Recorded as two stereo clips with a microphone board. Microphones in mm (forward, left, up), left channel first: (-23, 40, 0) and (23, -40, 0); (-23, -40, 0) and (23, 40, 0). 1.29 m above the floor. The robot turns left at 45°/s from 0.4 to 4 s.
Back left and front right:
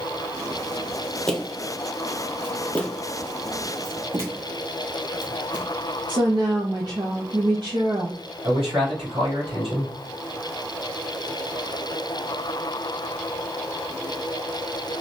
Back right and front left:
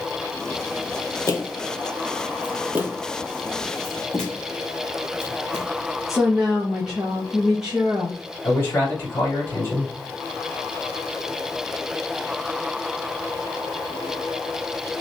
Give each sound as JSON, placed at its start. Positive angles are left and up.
{"t": 1.3, "sound": "footsteps", "azimuth_deg": -160, "distance_m": 1.6}
{"t": 6.1, "sound": "a woman speaking", "azimuth_deg": -25, "distance_m": 1.0}
{"t": 8.4, "sound": "a man speaking", "azimuth_deg": -55, "distance_m": 3.0}